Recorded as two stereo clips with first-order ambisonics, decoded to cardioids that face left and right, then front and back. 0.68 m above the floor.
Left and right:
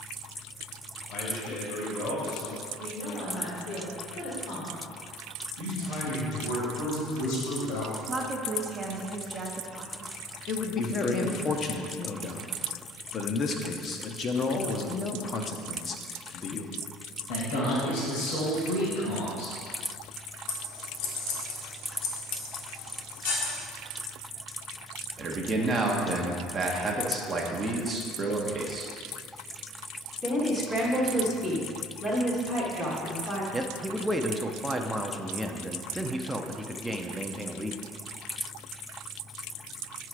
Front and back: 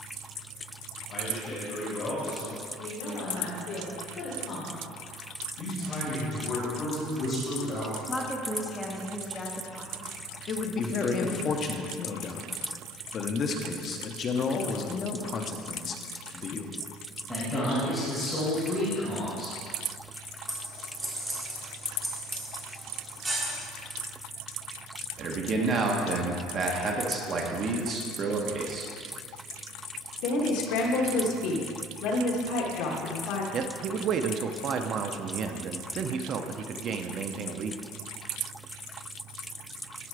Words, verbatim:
I understand very well. We know I'm not big. Let us calm. These tidings were first whispered out. Lockett threw his hands in his jacket pocket. It would be very unfortunate, no doubt. But in this case, a general was of no consequence to you. Thank God this is the sole free cause. Better begin now, then bad habits like weeds grow apace. Sandy scrambled to his feet, letting his pipe drop in five. Yet he would wait until five miles from the end, and then he felt that he could gain and maintain a lead.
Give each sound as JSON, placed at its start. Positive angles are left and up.
{"t": 1.1, "sound": "a man speaking", "azimuth_deg": 50, "distance_m": 3.0}
{"t": 2.8, "sound": "a woman speaking", "azimuth_deg": 45, "distance_m": 2.0}
{"t": 5.6, "sound": "a man speaking", "azimuth_deg": 70, "distance_m": 3.5}
{"t": 8.1, "sound": "a woman speaking", "azimuth_deg": -70, "distance_m": 0.9}
{"t": 10.5, "sound": "a man speaking", "azimuth_deg": 45, "distance_m": 0.7}
{"t": 17.3, "sound": "a man speaking", "azimuth_deg": 95, "distance_m": 3.0}
{"t": 20.5, "sound": "scissors", "azimuth_deg": 105, "distance_m": 1.5}
{"t": 25.2, "sound": "a man speaking", "azimuth_deg": -155, "distance_m": 1.0}
{"t": 30.2, "sound": "a woman speaking", "azimuth_deg": 15, "distance_m": 1.5}
{"t": 33.5, "sound": "a man speaking", "azimuth_deg": -170, "distance_m": 0.5}